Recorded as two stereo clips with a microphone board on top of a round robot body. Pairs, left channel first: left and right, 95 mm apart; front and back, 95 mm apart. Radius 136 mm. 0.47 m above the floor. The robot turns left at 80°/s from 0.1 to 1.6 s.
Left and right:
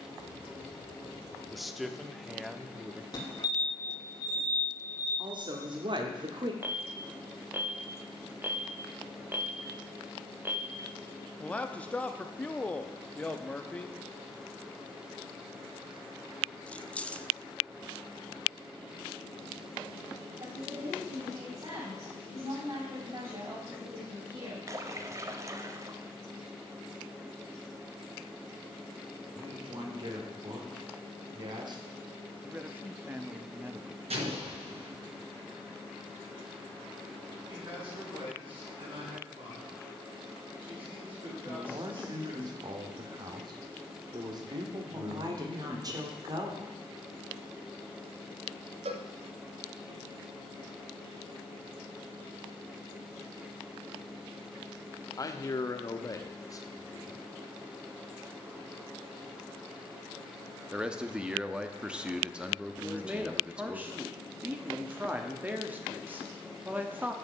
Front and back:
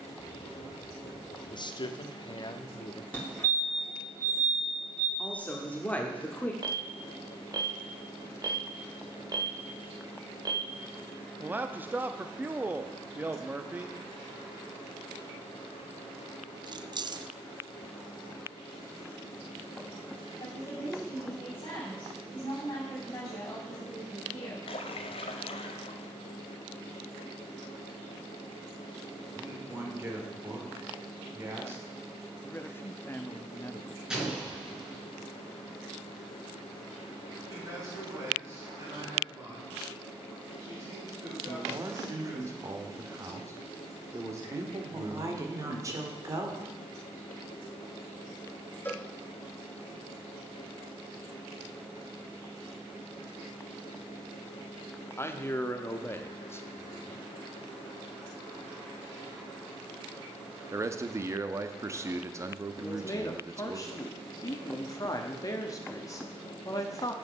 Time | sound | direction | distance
1.5 | a man speaking | 5° left | 1.0 m
3.1 | a fire alarm | 70° left | 2.5 m
5.2 | a woman speaking | 75° right | 1.5 m
6.6 | an alarm | 150° right | 1.2 m
11.4 | a man speaking | 145° left | 0.8 m
16.7 | keys jangling | 165° left | 0.5 m
20.4 | a woman speaking | 50° right | 3 m
24.7 | a splash | 30° right | 0.6 m
29.3 | a man speaking | 120° right | 2.5 m
32.4 | a man speaking | 40° right | 0.8 m
34.1 | an explosion | 95° right | 3.5 m
37.5 | a man speaking | 120° right | 6.5 m
41.5 | a man speaking | 125° right | 1.7 m
44.9 | a woman speaking | 130° right | 2 m
48.9 | a cowbell | 70° right | 0.7 m
55.2 | a man speaking | 55° left | 1.2 m
60.7 | a man speaking | 160° right | 0.9 m
62.8 | a man speaking | 25° right | 1.1 m